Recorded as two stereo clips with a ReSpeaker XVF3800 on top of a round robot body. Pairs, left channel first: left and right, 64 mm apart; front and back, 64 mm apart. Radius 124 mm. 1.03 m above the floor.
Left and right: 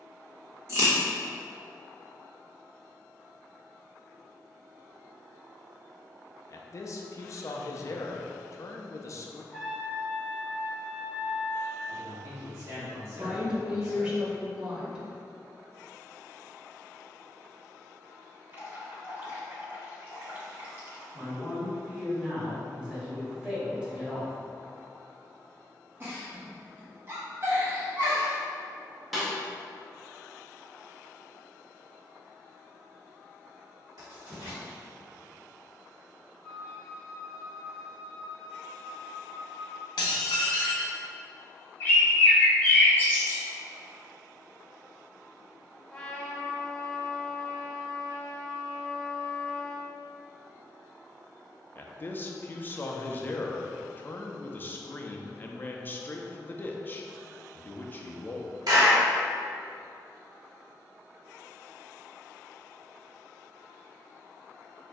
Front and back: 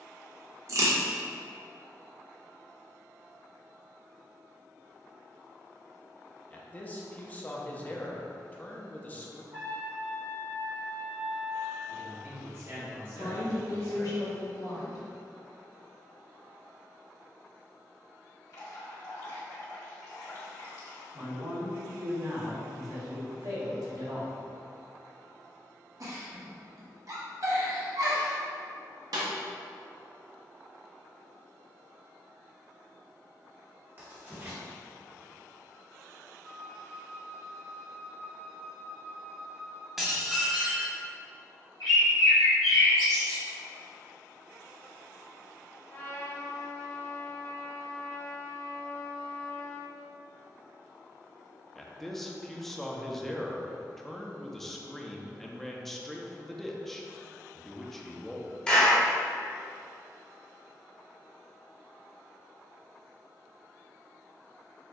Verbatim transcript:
At this, Q saw his error, turned with a screw. I didn't think he'd stand on zero. Find leaders of the blood. My one fear now is that he will fail to get off. At this, Q saw his error, turned with a scream, and ran straight for the ditch, into which he rolled.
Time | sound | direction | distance
0.7 | a crack | 140° right | 0.7 m
6.5 | a man speaking | 60° left | 0.6 m
9.5 | a trumpet | 170° left | 1.1 m
11.9 | a man speaking | 130° right | 1.2 m
13.2 | a woman speaking | 15° right | 1.5 m
18.5 | dripping | 30° right | 1.9 m
21.1 | a man speaking | 165° right | 1.8 m
26.0 | a giggle | 150° right | 1.0 m
29.1 | a snare drum | straight behind | 0.9 m
34.0 | writing | 125° right | 1.6 m
36.4 | a flute | 175° left | 0.9 m
40.0 | dishes clattering | 95° left | 0.5 m
41.8 | a bird | 35° left | 0.6 m
45.9 | a trumpet | 25° left | 0.9 m
51.8 | a man speaking | 80° left | 0.6 m
58.7 | a clap | 75° right | 1.3 m